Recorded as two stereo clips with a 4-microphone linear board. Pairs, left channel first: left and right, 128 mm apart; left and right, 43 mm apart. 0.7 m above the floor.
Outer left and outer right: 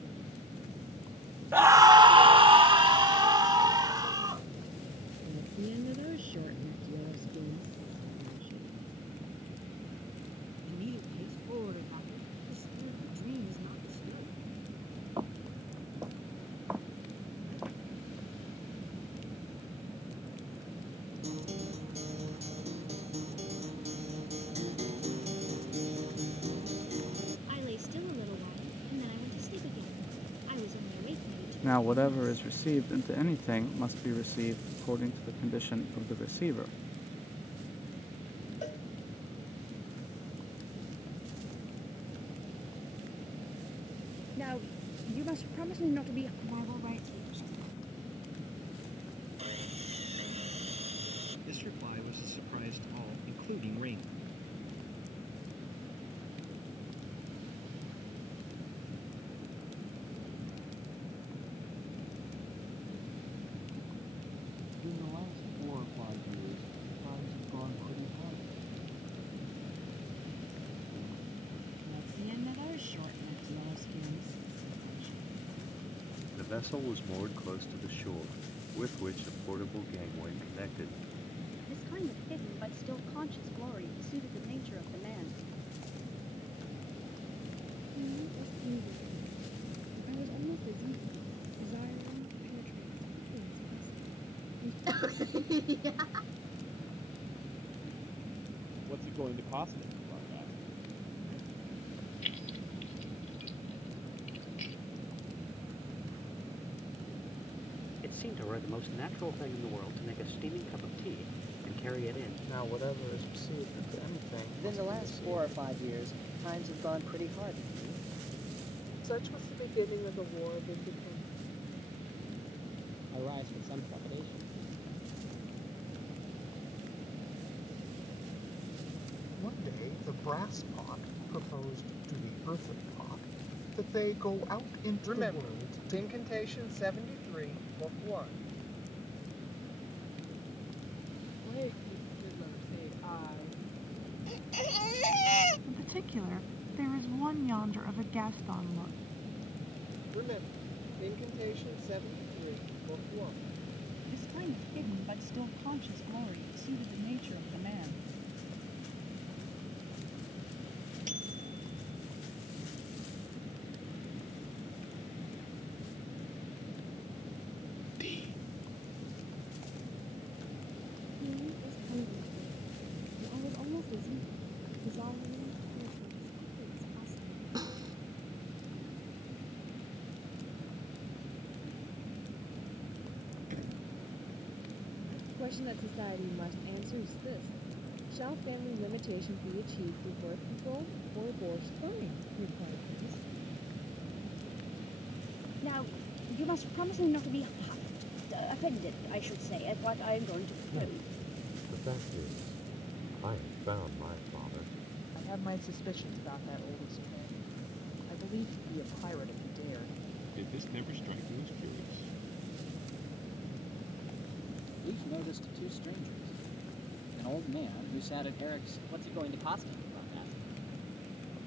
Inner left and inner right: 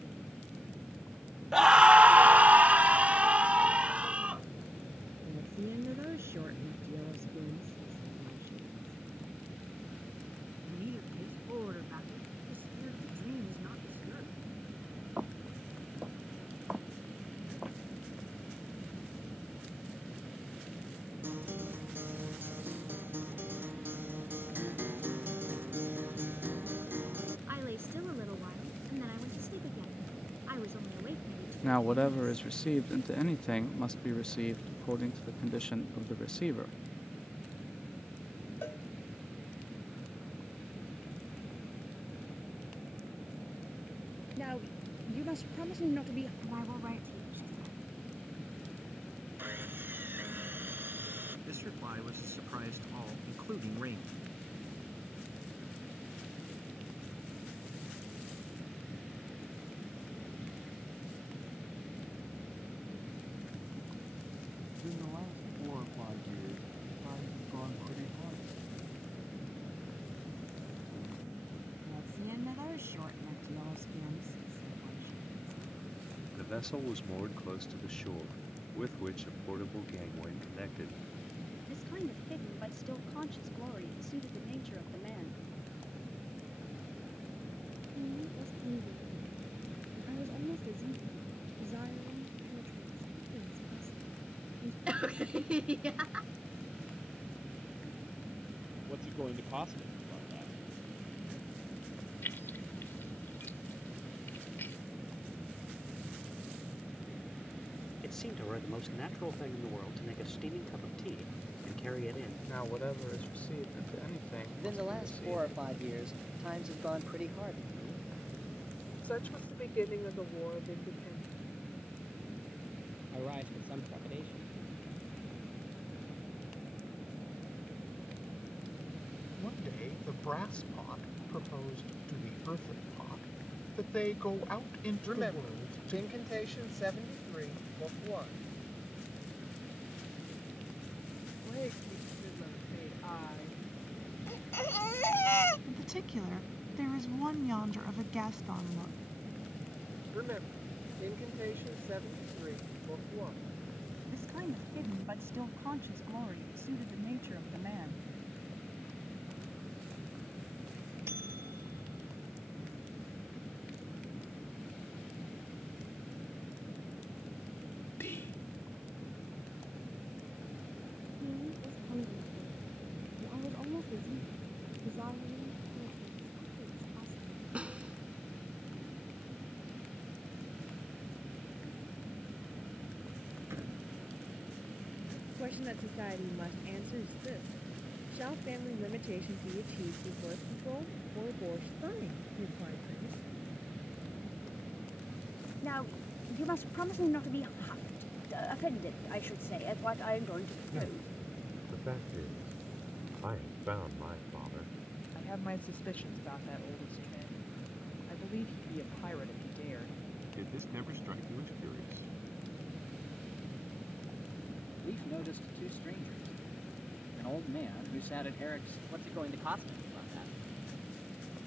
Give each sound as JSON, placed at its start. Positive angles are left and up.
{"t": 1.5, "sound": "a scream", "side_deg": -15}
{"t": 5.3, "sound": "a woman speaking", "side_deg": -85}
{"t": 10.7, "sound": "a man speaking", "side_deg": -50}
{"t": 15.2, "sound": "footsteps", "side_deg": -40}
{"t": 21.2, "sound": "a guitar", "side_deg": -55}
{"t": 27.5, "sound": "a woman speaking", "side_deg": -65}
{"t": 31.6, "sound": "a man speaking", "side_deg": 15}
{"t": 38.6, "sound": "a cowbell", "side_deg": 65}
{"t": 44.4, "sound": "a woman speaking", "side_deg": -5}
{"t": 46.4, "sound": "a woman speaking", "side_deg": -55}
{"t": 49.4, "sound": "sawing", "side_deg": -55}
{"t": 51.5, "sound": "a man speaking", "side_deg": -85}
{"t": 64.7, "sound": "a man speaking", "side_deg": -45}
{"t": 71.9, "sound": "a woman speaking", "side_deg": -80}
{"t": 76.4, "sound": "a man speaking", "side_deg": 15}
{"t": 81.7, "sound": "a woman speaking", "side_deg": 10}
{"t": 88.0, "sound": "a woman speaking", "side_deg": -80}
{"t": 94.9, "sound": "laughter", "side_deg": -30}
{"t": 98.9, "sound": "a man speaking", "side_deg": -20}
{"t": 102.2, "sound": "keys jangling", "side_deg": 65}
{"t": 108.0, "sound": "a man speaking", "side_deg": 15}
{"t": 112.5, "sound": "a man speaking", "side_deg": 35}
{"t": 114.6, "sound": "a man speaking", "side_deg": -20}
{"t": 119.0, "sound": "a woman speaking", "side_deg": 35}
{"t": 123.1, "sound": "a man speaking", "side_deg": -35}
{"t": 129.4, "sound": "a woman speaking", "side_deg": 30}
{"t": 135.1, "sound": "a woman speaking", "side_deg": 0}
{"t": 141.5, "sound": "a woman speaking", "side_deg": 45}
{"t": 144.3, "sound": "a baby crying", "side_deg": 75}
{"t": 145.7, "sound": "a woman speaking", "side_deg": -15}
{"t": 150.1, "sound": "a woman speaking", "side_deg": -65}
{"t": 154.1, "sound": "a woman speaking", "side_deg": -75}
{"t": 161.1, "sound": "a buzzer", "side_deg": -80}
{"t": 168.0, "sound": "whispering", "side_deg": 65}
{"t": 171.2, "sound": "a woman speaking", "side_deg": -50}
{"t": 177.6, "sound": "a snare drum", "side_deg": -30}
{"t": 183.5, "sound": "a door slam", "side_deg": -85}
{"t": 185.3, "sound": "a woman speaking", "side_deg": -35}
{"t": 191.8, "sound": "a woman speaking", "side_deg": -50}
{"t": 195.6, "sound": "a woman speaking", "side_deg": 60}
{"t": 200.7, "sound": "a man speaking", "side_deg": -40}
{"t": 205.2, "sound": "a woman speaking", "side_deg": 35}
{"t": 210.4, "sound": "a man speaking", "side_deg": -80}
{"t": 214.8, "sound": "a man speaking", "side_deg": 40}
{"t": 218.9, "sound": "a man speaking", "side_deg": -45}